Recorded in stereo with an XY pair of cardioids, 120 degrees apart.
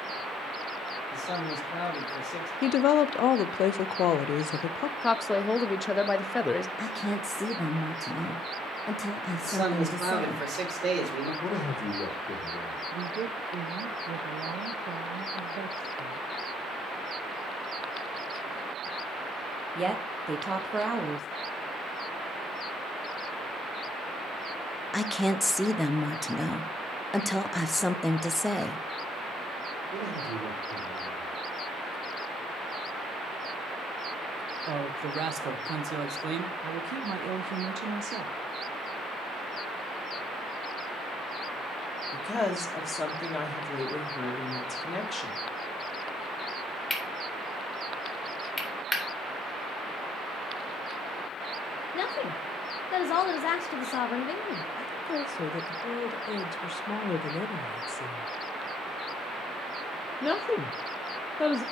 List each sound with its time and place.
1.1 s a man speaking: 55° left, 1.3 m
2.6 s a woman speaking: 70° left, 0.5 m
5.0 s a woman speaking: 20° left, 0.6 m
6.8 s a woman speaking: 20° left, 0.9 m
9.4 s a man speaking: 55° right, 3.5 m
11.4 s a man speaking: 50° left, 1.7 m
12.9 s a woman speaking: 65° right, 0.7 m
19.8 s a woman speaking: 25° right, 0.9 m
24.9 s a woman speaking: 10° left, 0.6 m
29.9 s a man speaking: 60° right, 3.5 m
34.7 s a man speaking: 55° right, 1.3 m
36.6 s a woman speaking: 65° right, 1.0 m
42.1 s a woman speaking: 30° left, 1.8 m
46.9 s cutlery clinking: 10° left, 2.5 m
51.9 s a woman speaking: 70° left, 0.6 m
54.8 s a woman speaking: 45° left, 0.9 m
60.2 s a woman speaking: 20° left, 0.5 m